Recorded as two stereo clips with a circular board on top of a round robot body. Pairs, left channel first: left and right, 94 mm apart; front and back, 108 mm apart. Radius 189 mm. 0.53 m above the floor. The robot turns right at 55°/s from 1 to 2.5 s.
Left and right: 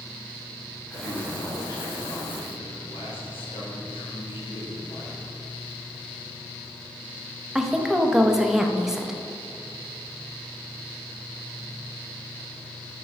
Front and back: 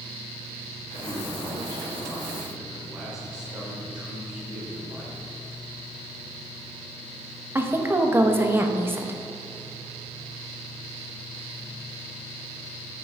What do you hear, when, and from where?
0.9 s a man speaking: 15° left, 2.5 m; by 5.2 s 95° left, 2.5 m
7.5 s a woman speaking: 165° right, 1.0 m